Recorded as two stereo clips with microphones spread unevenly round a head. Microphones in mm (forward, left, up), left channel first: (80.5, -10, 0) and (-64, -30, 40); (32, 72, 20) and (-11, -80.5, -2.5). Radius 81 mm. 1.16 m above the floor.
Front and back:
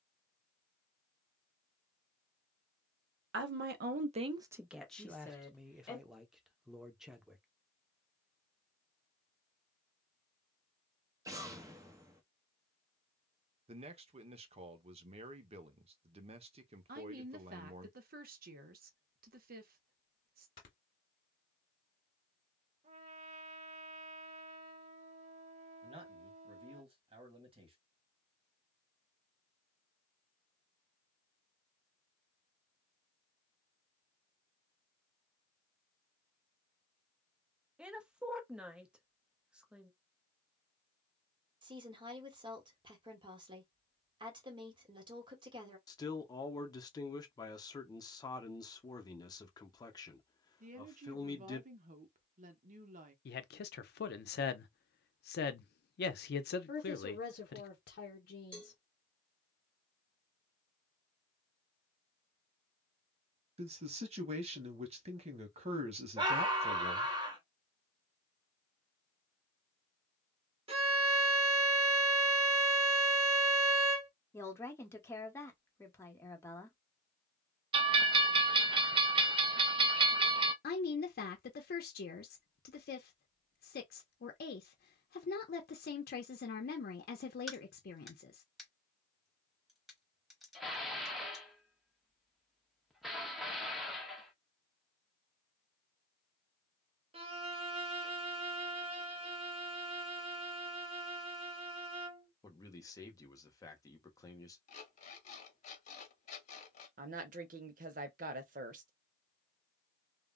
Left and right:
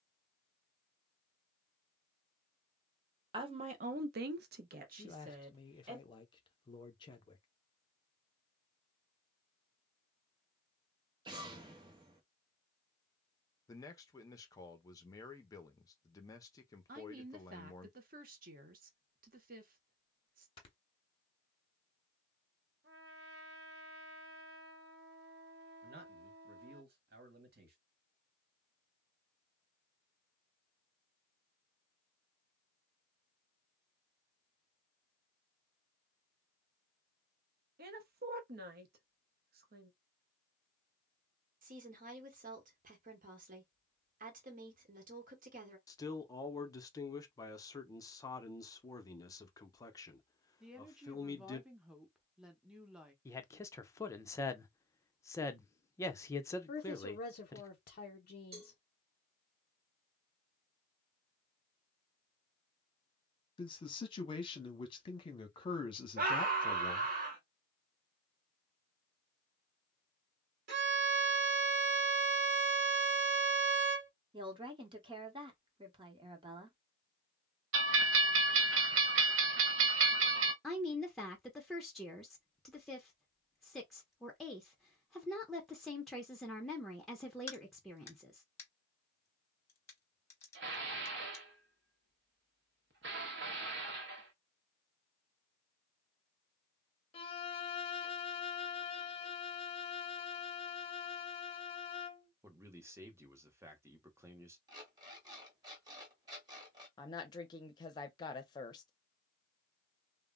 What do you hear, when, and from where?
3.3 s a woman speaking: 165° right, 0.7 m; by 6.0 s 50° right, 1.1 m
5.0 s a man speaking: 60° left, 0.6 m
11.2 s an explosion: 95° right, 0.7 m
13.7 s a man speaking: 145° left, 0.5 m
16.9 s a woman speaking: 145° right, 0.7 m
20.6 s snoring: 50° left, 0.9 m
22.8 s a trumpet: 135° right, 0.6 m
25.8 s a man speaking: 115° right, 1.4 m
37.8 s a woman speaking: 85° right, 0.8 m
41.6 s a woman speaking: 110° right, 1.1 m
45.9 s a man speaking: 5° left, 0.6 m
50.6 s a woman speaking: 175° right, 0.7 m
53.2 s a man speaking: straight ahead, 0.6 m
56.7 s a woman speaking: 40° left, 0.6 m
58.5 s a cowbell: 75° right, 1.1 m
63.6 s a man speaking: 135° left, 0.8 m
66.2 s a scream: 105° right, 1.2 m
70.7 s a violin: 115° right, 1.1 m
74.3 s a woman speaking: 55° right, 0.9 m
77.7 s a bell: 120° right, 0.6 m
80.6 s a woman speaking: 15° right, 0.6 m
87.5 s a crack: 120° left, 0.8 m
90.5 s dishes clattering: 85° right, 0.8 m
97.1 s a violin: 130° left, 0.6 m
102.4 s a man speaking: 40° right, 0.8 m
104.7 s an alarm clock: 35° right, 1.1 m
107.0 s a woman speaking: 145° left, 0.5 m